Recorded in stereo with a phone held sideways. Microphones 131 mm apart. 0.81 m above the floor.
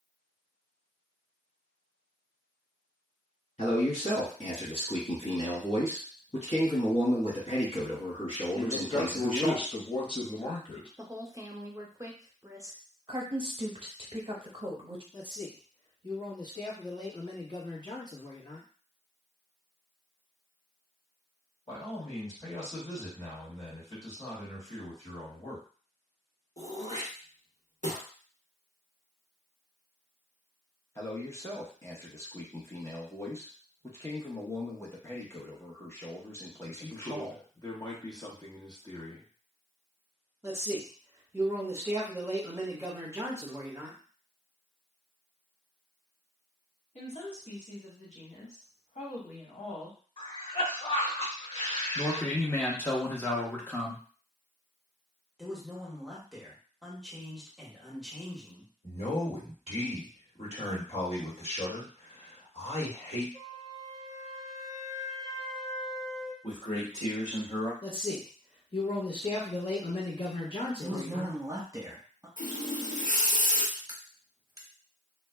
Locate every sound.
3.6 s a man speaking: 50° left (ahead or behind), 1.6 m
8.5 s a man speaking: 40° left (ahead or behind), 0.8 m
11.0 s a woman speaking: 25° right (ahead or behind), 0.6 m
13.1 s a woman speaking: 40° right (ahead or behind), 0.7 m
15.1 s a man speaking: 30° left (ahead or behind), 1.0 m
21.7 s a man speaking: 40° left (ahead or behind), 1.8 m
26.6 s throat clearing: 60° left (ahead or behind), 1.2 m
30.9 s a man speaking: 20° left (ahead or behind), 0.8 m
36.7 s a man speaking: 30° left (ahead or behind), 1.0 m
40.4 s a man speaking: 20° right (ahead or behind), 1.2 m
47.0 s a woman speaking: 60° left (ahead or behind), 1.3 m
50.2 s a cough: 45° left (ahead or behind), 1.4 m
52.0 s a man speaking: 15° left (ahead or behind), 0.9 m
55.4 s a man speaking: centre (ahead or behind), 1.1 m
58.8 s a man speaking: 50° left (ahead or behind), 1.4 m
63.3 s a flute: 5° left (ahead or behind), 1.1 m
66.4 s a man speaking: 55° left (ahead or behind), 1.3 m
67.8 s a man speaking: 40° left (ahead or behind), 0.8 m
70.8 s a man speaking: 25° right (ahead or behind), 1.0 m
72.4 s a running tap: 70° left (ahead or behind), 0.9 m
73.8 s crushing: 30° right (ahead or behind), 0.8 m